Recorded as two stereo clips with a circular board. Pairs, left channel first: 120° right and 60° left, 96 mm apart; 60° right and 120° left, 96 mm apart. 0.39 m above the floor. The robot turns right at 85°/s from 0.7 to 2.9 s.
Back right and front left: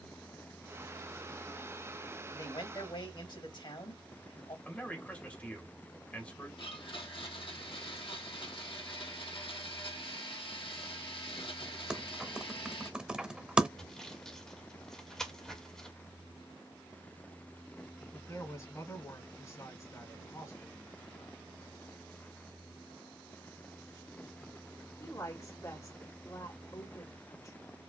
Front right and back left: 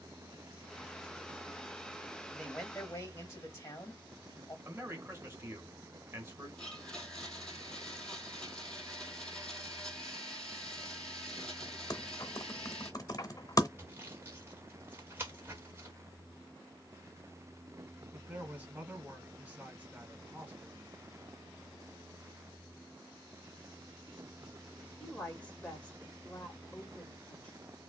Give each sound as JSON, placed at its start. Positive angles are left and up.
{"t": 2.3, "sound": "a man speaking", "azimuth_deg": -170, "distance_m": 2.5}
{"t": 4.7, "sound": "a man speaking", "azimuth_deg": 170, "distance_m": 2.0}
{"t": 6.6, "sound": "a blender", "azimuth_deg": -140, "distance_m": 2.0}
{"t": 11.9, "sound": "typing on a keyboard", "azimuth_deg": -20, "distance_m": 0.7}
{"t": 13.8, "sound": "sawing", "azimuth_deg": 165, "distance_m": 1.6}
{"t": 18.1, "sound": "a man speaking", "azimuth_deg": -165, "distance_m": 2.0}
{"t": 25.0, "sound": "a woman speaking", "azimuth_deg": -135, "distance_m": 1.8}